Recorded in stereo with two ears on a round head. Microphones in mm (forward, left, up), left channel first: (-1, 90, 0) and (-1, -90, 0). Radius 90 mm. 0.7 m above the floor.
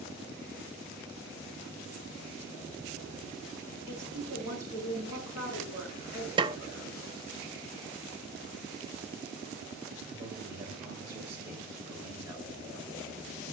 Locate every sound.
3.9 s a woman speaking: 15° right (ahead or behind), 6 m
6.4 s a snare drum: 25° right (ahead or behind), 0.5 m
10.1 s a man speaking: 10° right (ahead or behind), 3 m